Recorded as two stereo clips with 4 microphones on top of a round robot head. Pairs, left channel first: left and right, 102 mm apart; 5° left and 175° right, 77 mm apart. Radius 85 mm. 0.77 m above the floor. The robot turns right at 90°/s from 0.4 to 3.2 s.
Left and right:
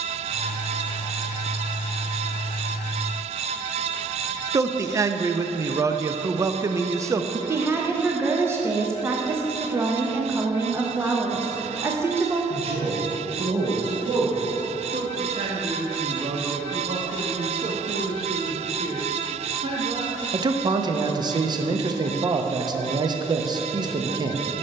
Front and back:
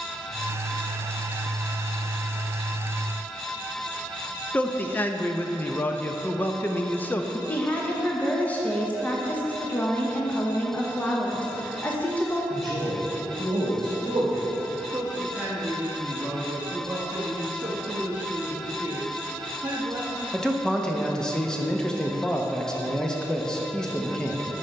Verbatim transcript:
Don't be angry with me, Radia, for welcoming you so. We had in her girlish days practices the drawing and coloring of flowers, a suitable Joy, Rose, Rose. Don't be angry with me, Radia, for welcoming you so foolishly. I took Ponting out to see some interesting frog fights on the ice cliffs east of the camp.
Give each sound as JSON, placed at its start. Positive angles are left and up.
{"t": 4.5, "sound": "a man speaking", "azimuth_deg": -50, "distance_m": 0.5}
{"t": 7.5, "sound": "a woman speaking", "azimuth_deg": -50, "distance_m": 0.9}
{"t": 12.5, "sound": "a man speaking", "azimuth_deg": -85, "distance_m": 1.5}
{"t": 14.9, "sound": "a man speaking", "azimuth_deg": -105, "distance_m": 1.4}
{"t": 20.3, "sound": "a man speaking", "azimuth_deg": -75, "distance_m": 0.7}